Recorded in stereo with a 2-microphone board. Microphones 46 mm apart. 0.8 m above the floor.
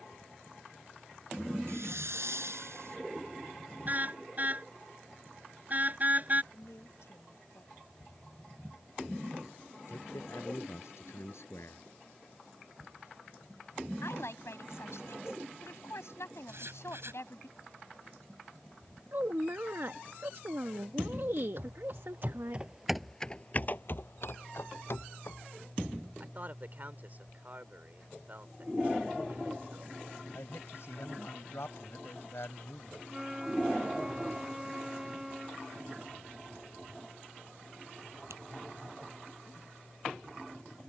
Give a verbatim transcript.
Avenue bus to Times Square. I like writing such things, but of course nothing of the sort would ever be... Oh, Matt, such a long way. I'm so tired. I thought of the Countess of Carberry and felt that... I'd hate to see anything dropped in it as bad as usual.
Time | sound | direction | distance
1.7 | a hiss | 75° right (ahead or behind) | ?
3.9 | a car horn | 35° right (ahead or behind) | ?
6.5 | a woman speaking | 70° left (ahead or behind) | ?
9.9 | a man speaking | 85° left | ?
14.0 | a woman speaking | 80° left | ?
16.5 | writing | 70° right (ahead or behind) | ?
19.1 | a woman speaking | 55° right (ahead or behind) | ?
21.6 | running footsteps | 50° right (ahead or behind) | ?
26.2 | a man speaking | 45° right (ahead or behind) | ?
30.3 | a man speaking | 65° left (ahead or behind) | ?
33.1 | a flute | 10° right (ahead or behind) | ?
38.3 | a finger snap | 85° right | ?